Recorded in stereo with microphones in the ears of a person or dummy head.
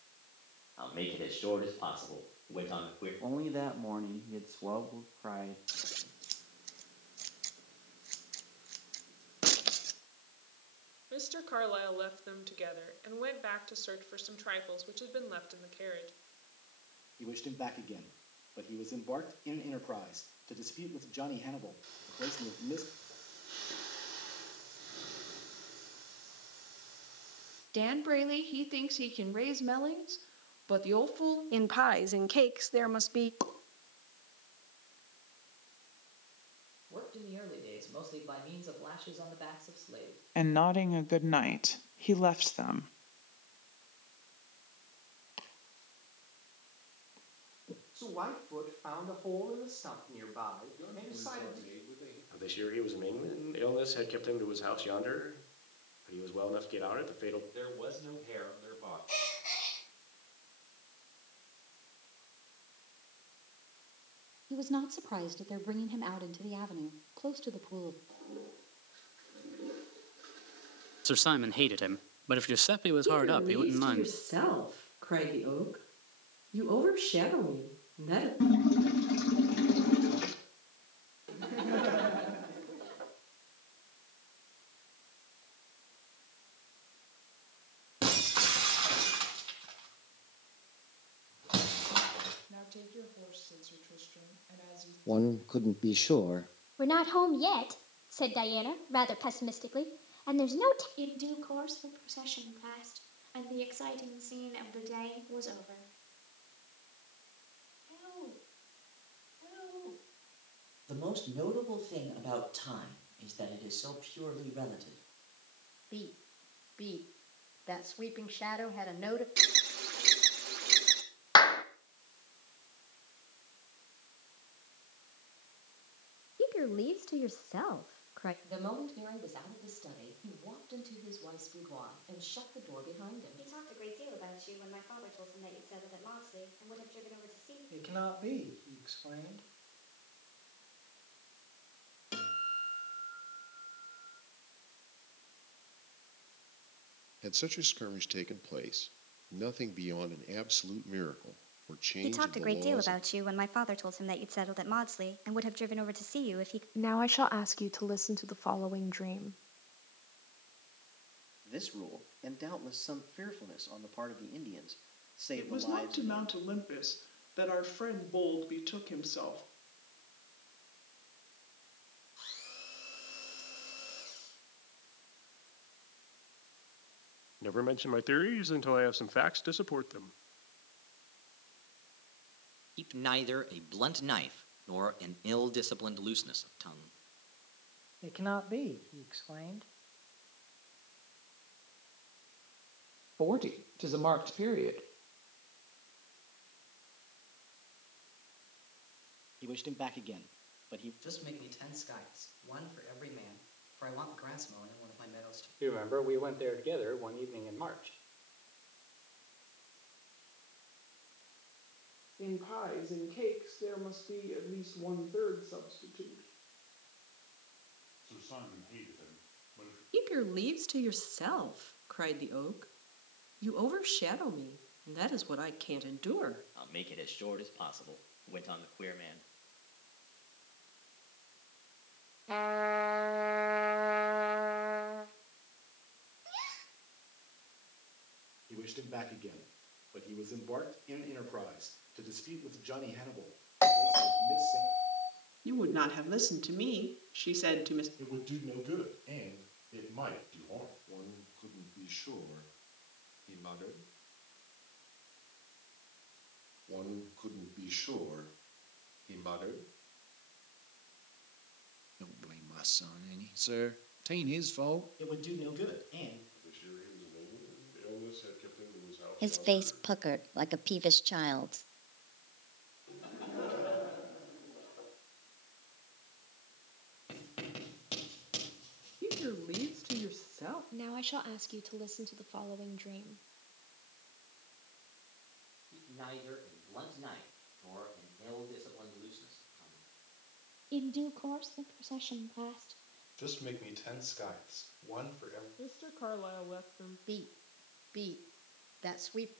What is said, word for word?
I'll make it as short as possible, went on the queer. Only that morning he had swelled with pride. Mister Carlyle left them together, and went back to search for some trifles which had been left in the carriage. He wished him back again, but he was embarked in an enterprise to dispute with Johnny Hannibal, the placing of Miss... Dan Brayley, he thinks he can raise melons, but the old fool... In pies and cakes there must be... Worked in the early days, mostly by means of lashes on the backs of slaves. And nodding a good night, he left them. So Whitefoot found a hole in the stump nearby and decided to... This year he was an England. Illness had kept him to his house yonder, but he was well enough to get out at the fatal... There was no hair on their body. He was not surprised at their bringing him out into the avenue, close to the pool. Sir Simon hated him, but if Giuseppe was hard up, he wouldn't mind. Yourself, cried the oak. You overshadow me. That... Take your horse, said Sir Tristram, and as he... One couldn't be sure. We're not home yet, said Diana, rather pessimistically, and there's no t- In due course the procession passed, and the exciting scene of the day was over. Hello! Hello! The most notable thing about time is that it is so purely relative. Beat. Beat. That sweeping shadow had a note of... Your leaves to yourself, cried. The moment Mary was out of the study, he walked into his wife's boudoir and shut the door behind him. He talked a great deal about you when my father told him that you'd settled at Maudesley and would have driven over to see you. It cannot be, he exclaimed. Had such a skirmish taken place, nothing beyond an absolute miracle. He talked a great deal about you when my father told him that you'd settled at Maudesley and would have driven over to see you if he... Now I shall ask you to listen to the following dream. This rule, and doubtless some fearfulness on the part of the Indians, saved the lives... It was not to Mount Olympus that our friend Bold betook himself. Never mention my theories until I have some facts to support them. Keep neither a blunt knife nor an ill-disciplined looseness of tongue. It cannot be, he exclaimed. Forty. 'Tis a marked period. He wished him back again, but he... Just make me ten scythes, one for every man, for I want the grass mown in one of my meadows. You remember, we went there together one evening in March. In pies and cakes, there must be at least one-third substitute. Sir Simon hated him, but if... Keep your leaves to yourself, cried the oak. You overshadow me, and that is what I can't endure. I'll make it as short as possible, went on the queer man. He wished him back again, but he was embarked in an enterprise to dispute with Johnny Hannibal. You would not have listened to me, she said to Miss... It would do no good, and it might do harm. One couldn't be sure, he muttered. One couldn't be sure, he muttered. Don't blame my son any, sir. Tain't his fault. It would do no good, and... This year he was in England. The illness had kept him to his house. His face puckered like a peevish child's. Keep your leaves to yourself. Now I shall ask you to listen to the following dream. Keep neither a blunt knife nor an ill-disciplined looseness of tongue. In due course the procession passed. Just make me ten scythes, one for every... Mister Carlyle left them. Beat, beat, that sweep...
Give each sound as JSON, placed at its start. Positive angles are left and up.
{"t": 0.8, "sound": "a man speaking", "side_deg": 10, "distance_m": 3.5}
{"t": 3.2, "sound": "a man speaking", "side_deg": -15, "distance_m": 1.5}
{"t": 5.7, "sound": "scissors", "side_deg": -55, "distance_m": 0.7}
{"t": 11.1, "sound": "a woman speaking", "side_deg": -65, "distance_m": 2.5}
{"t": 17.2, "sound": "a man speaking", "side_deg": 15, "distance_m": 4.0}
{"t": 21.8, "sound": "breathing", "side_deg": -55, "distance_m": 8.5}
{"t": 27.7, "sound": "a woman speaking", "side_deg": -65, "distance_m": 1.8}
{"t": 31.5, "sound": "a woman speaking", "side_deg": -70, "distance_m": 0.6}
{"t": 33.4, "sound": "a pop", "side_deg": 75, "distance_m": 1.3}
{"t": 36.9, "sound": "a man speaking", "side_deg": -30, "distance_m": 4.5}
{"t": 40.4, "sound": "a woman speaking", "side_deg": 35, "distance_m": 0.5}
{"t": 45.4, "sound": "chopping", "side_deg": 30, "distance_m": 3.5}
{"t": 47.9, "sound": "a man speaking", "side_deg": -5, "distance_m": 5.0}
{"t": 50.7, "sound": "a man speaking", "side_deg": 35, "distance_m": 4.5}
{"t": 52.3, "sound": "a man speaking", "side_deg": 65, "distance_m": 3.0}
{"t": 57.5, "sound": "a man speaking", "side_deg": -35, "distance_m": 9.5}
{"t": 59.1, "sound": "a gasp", "side_deg": 35, "distance_m": 6.0}
{"t": 64.5, "sound": "a woman speaking", "side_deg": -20, "distance_m": 2.5}
{"t": 68.1, "sound": "a toilet flushing", "side_deg": -60, "distance_m": 5.5}
{"t": 71.0, "sound": "a man speaking", "side_deg": -80, "distance_m": 0.5}
{"t": 73.0, "sound": "a woman speaking", "side_deg": -65, "distance_m": 3.5}
{"t": 78.4, "sound": "a splash", "side_deg": 55, "distance_m": 1.4}
{"t": 81.3, "sound": "laughter", "side_deg": -55, "distance_m": 2.0}
{"t": 88.0, "sound": "breaking glass", "side_deg": -30, "distance_m": 3.0}
{"t": 92.5, "sound": "a woman speaking", "side_deg": -55, "distance_m": 5.5}
{"t": 95.1, "sound": "a man speaking", "side_deg": 20, "distance_m": 0.6}
{"t": 96.8, "sound": "a woman speaking", "side_deg": 15, "distance_m": 1.3}
{"t": 101.0, "sound": "a woman speaking", "side_deg": -60, "distance_m": 5.5}
{"t": 107.9, "sound": "a woman speaking", "side_deg": 80, "distance_m": 9.5}
{"t": 110.9, "sound": "a man speaking", "side_deg": -35, "distance_m": 6.5}
{"t": 115.9, "sound": "a woman speaking", "side_deg": 0, "distance_m": 2.5}
{"t": 119.4, "sound": "an alarm", "side_deg": -55, "distance_m": 1.3}
{"t": 121.3, "sound": "a clap", "side_deg": 15, "distance_m": 1.1}
{"t": 126.4, "sound": "a woman speaking", "side_deg": 70, "distance_m": 0.7}
{"t": 128.4, "sound": "a woman speaking", "side_deg": -30, "distance_m": 6.5}
{"t": 133.4, "sound": "a woman speaking", "side_deg": 25, "distance_m": 6.5}
{"t": 137.7, "sound": "a man speaking", "side_deg": -55, "distance_m": 6.0}
{"t": 142.1, "sound": "a guitar", "side_deg": 45, "distance_m": 5.0}
{"t": 147.2, "sound": "a man speaking", "side_deg": -40, "distance_m": 0.9}
{"t": 152.0, "sound": "a woman speaking", "side_deg": -55, "distance_m": 0.9}
{"t": 156.8, "sound": "a woman speaking", "side_deg": 10, "distance_m": 0.6}
{"t": 161.4, "sound": "a man speaking", "side_deg": -5, "distance_m": 3.0}
{"t": 165.4, "sound": "a woman speaking", "side_deg": 70, "distance_m": 4.5}
{"t": 172.2, "sound": "a blender", "side_deg": 75, "distance_m": 9.0}
{"t": 177.4, "sound": "a man speaking", "side_deg": 70, "distance_m": 0.6}
{"t": 182.8, "sound": "a man speaking", "side_deg": -80, "distance_m": 1.1}
{"t": 188.0, "sound": "a man speaking", "side_deg": -10, "distance_m": 1.6}
{"t": 193.2, "sound": "a woman speaking", "side_deg": -35, "distance_m": 1.3}
{"t": 199.4, "sound": "a man speaking", "side_deg": -5, "distance_m": 1.7}
{"t": 201.0, "sound": "a man speaking", "side_deg": 85, "distance_m": 6.0}
{"t": 205.6, "sound": "a man speaking", "side_deg": -5, "distance_m": 3.0}
{"t": 212.2, "sound": "a woman speaking", "side_deg": 15, "distance_m": 3.5}
{"t": 218.0, "sound": "a man speaking", "side_deg": 45, "distance_m": 6.5}
{"t": 219.9, "sound": "a woman speaking", "side_deg": -85, "distance_m": 1.7}
{"t": 226.6, "sound": "a man speaking", "side_deg": 40, "distance_m": 2.5}
{"t": 232.3, "sound": "a trumpet", "side_deg": 0, "distance_m": 1.7}
{"t": 236.2, "sound": "a gasp", "side_deg": -60, "distance_m": 1.9}
{"t": 238.5, "sound": "a man speaking", "side_deg": -10, "distance_m": 5.5}
{"t": 243.6, "sound": "a doorbell", "side_deg": 10, "distance_m": 1.4}
{"t": 245.4, "sound": "a woman speaking", "side_deg": -80, "distance_m": 3.0}
{"t": 248.0, "sound": "a man speaking", "side_deg": -25, "distance_m": 9.0}
{"t": 250.9, "sound": "a man speaking", "side_deg": 60, "distance_m": 4.0}
{"t": 256.7, "sound": "a man speaking", "side_deg": -60, "distance_m": 5.0}
{"t": 262.0, "sound": "a man speaking", "side_deg": -55, "distance_m": 1.0}
{"t": 265.0, "sound": "a man speaking", "side_deg": 80, "distance_m": 7.5}
{"t": 266.3, "sound": "a man speaking", "side_deg": 55, "distance_m": 6.0}
{"t": 269.2, "sound": "a woman speaking", "side_deg": -45, "distance_m": 0.7}
{"t": 272.9, "sound": "laughter", "side_deg": 70, "distance_m": 6.0}
{"t": 277.1, "sound": "writing", "side_deg": 25, "distance_m": 6.0}
{"t": 279.0, "sound": "a woman speaking", "side_deg": -15, "distance_m": 1.7}
{"t": 280.7, "sound": "a woman speaking", "side_deg": -30, "distance_m": 1.8}
{"t": 285.7, "sound": "a man speaking", "side_deg": -15, "distance_m": 7.5}
{"t": 290.7, "sound": "a woman speaking", "side_deg": -30, "distance_m": 1.5}
{"t": 293.2, "sound": "a man speaking", "side_deg": 40, "distance_m": 7.0}
{"t": 295.6, "sound": "a woman speaking", "side_deg": 25, "distance_m": 1.3}
{"t": 297.1, "sound": "a woman speaking", "side_deg": -55, "distance_m": 1.8}